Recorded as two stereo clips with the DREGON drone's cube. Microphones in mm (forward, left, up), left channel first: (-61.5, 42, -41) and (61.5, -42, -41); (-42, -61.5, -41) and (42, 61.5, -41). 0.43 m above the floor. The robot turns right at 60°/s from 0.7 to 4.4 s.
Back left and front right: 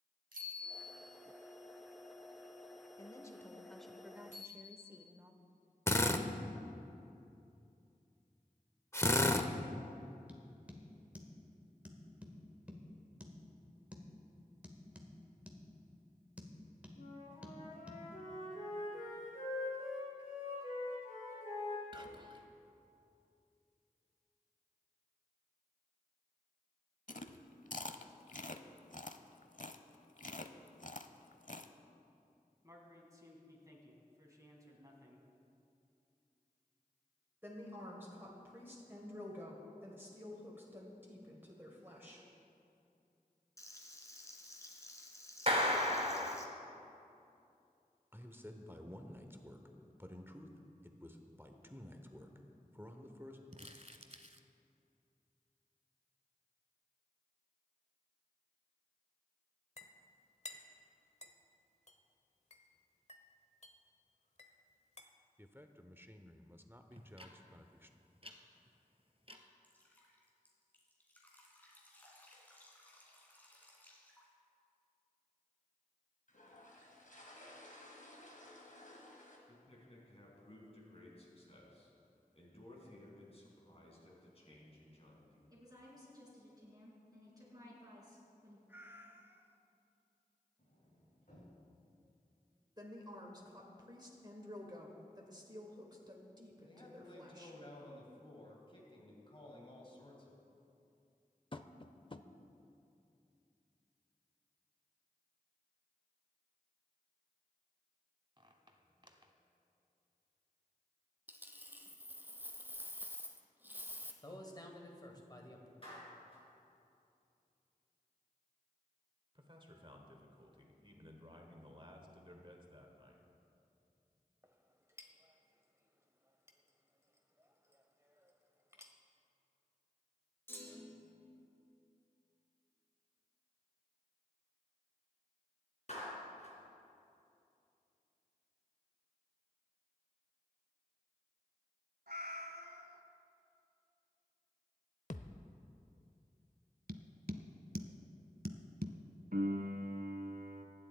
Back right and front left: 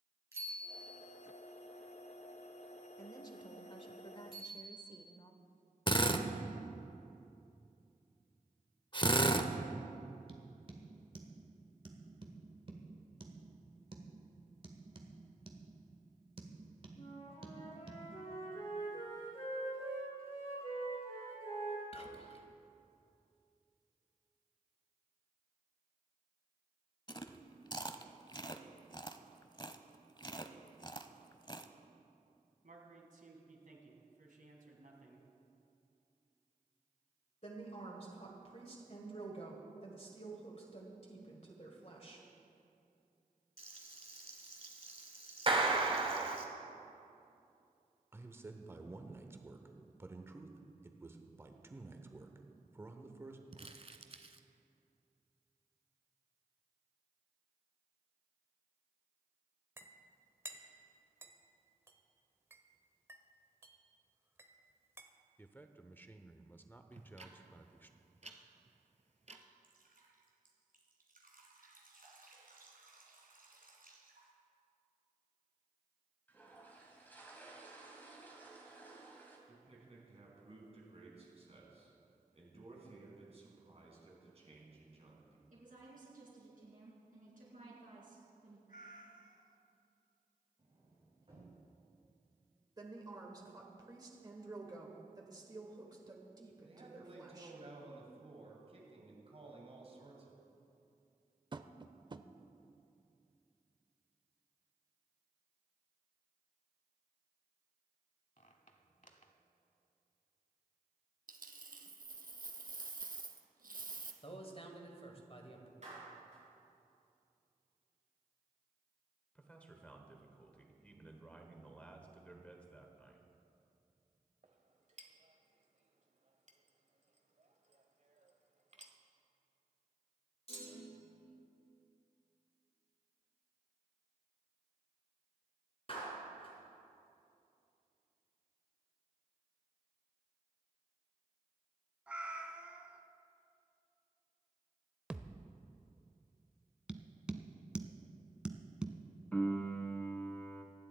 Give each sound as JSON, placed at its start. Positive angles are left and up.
{"t": 0.3, "sound": "a bicycle bell", "azimuth_deg": -15, "distance_m": 4.0}
{"t": 3.0, "sound": "a woman speaking", "azimuth_deg": 180, "distance_m": 1.0}
{"t": 4.3, "sound": "a bicycle bell", "azimuth_deg": 110, "distance_m": 6.5}
{"t": 5.9, "sound": "a drill", "azimuth_deg": -155, "distance_m": 0.7}
{"t": 10.3, "sound": "tapping", "azimuth_deg": 40, "distance_m": 1.6}
{"t": 17.0, "sound": "a flute", "azimuth_deg": -175, "distance_m": 4.5}
{"t": 21.9, "sound": "whispering", "azimuth_deg": -85, "distance_m": 1.8}
{"t": 27.1, "sound": "chewing", "azimuth_deg": 175, "distance_m": 0.7}
{"t": 32.6, "sound": "a man speaking", "azimuth_deg": 35, "distance_m": 2.5}
{"t": 37.4, "sound": "a woman speaking", "azimuth_deg": -105, "distance_m": 2.0}
{"t": 43.6, "sound": "frying", "azimuth_deg": -145, "distance_m": 1.6}
{"t": 45.5, "sound": "a clap", "azimuth_deg": 5, "distance_m": 1.8}
{"t": 48.1, "sound": "a man speaking", "azimuth_deg": 15, "distance_m": 1.0}
{"t": 53.5, "sound": "crumpling", "azimuth_deg": 10, "distance_m": 0.9}
{"t": 59.8, "sound": "a clink", "azimuth_deg": 125, "distance_m": 1.0}
{"t": 65.4, "sound": "a man speaking", "azimuth_deg": -75, "distance_m": 0.7}
{"t": 66.9, "sound": "ticking", "azimuth_deg": 15, "distance_m": 1.3}
{"t": 69.6, "sound": "dripping", "azimuth_deg": 65, "distance_m": 2.5}
{"t": 76.3, "sound": "a toilet flushing", "azimuth_deg": 160, "distance_m": 2.5}
{"t": 79.5, "sound": "a man speaking", "azimuth_deg": 100, "distance_m": 4.0}
{"t": 85.5, "sound": "a woman speaking", "azimuth_deg": 30, "distance_m": 5.0}
{"t": 88.7, "sound": "a cat meowing", "azimuth_deg": -110, "distance_m": 1.1}
{"t": 90.6, "sound": "a sliding door", "azimuth_deg": 110, "distance_m": 6.5}
{"t": 92.8, "sound": "a woman speaking", "azimuth_deg": 10, "distance_m": 1.6}
{"t": 96.6, "sound": "a man speaking", "azimuth_deg": 95, "distance_m": 2.5}
{"t": 101.5, "sound": "tapping", "azimuth_deg": 105, "distance_m": 0.5}
{"t": 108.4, "sound": "a squeak", "azimuth_deg": -90, "distance_m": 1.0}
{"t": 111.3, "sound": "a dropped coin", "azimuth_deg": 45, "distance_m": 1.3}
{"t": 114.2, "sound": "a man speaking", "azimuth_deg": -160, "distance_m": 1.9}
{"t": 115.8, "sound": "a clap", "azimuth_deg": 95, "distance_m": 5.5}
{"t": 119.3, "sound": "a man speaking", "azimuth_deg": -50, "distance_m": 1.7}
{"t": 124.4, "sound": "a clink", "azimuth_deg": 35, "distance_m": 1.2}
{"t": 130.5, "sound": "a clunk", "azimuth_deg": -145, "distance_m": 2.0}
{"t": 135.9, "sound": "a clap", "azimuth_deg": -175, "distance_m": 3.5}
{"t": 142.1, "sound": "a cat meowing", "azimuth_deg": -25, "distance_m": 1.1}
{"t": 145.1, "sound": "a thud", "azimuth_deg": 135, "distance_m": 0.6}
{"t": 146.9, "sound": "tapping", "azimuth_deg": -30, "distance_m": 0.9}
{"t": 149.3, "sound": "a piano", "azimuth_deg": -45, "distance_m": 1.3}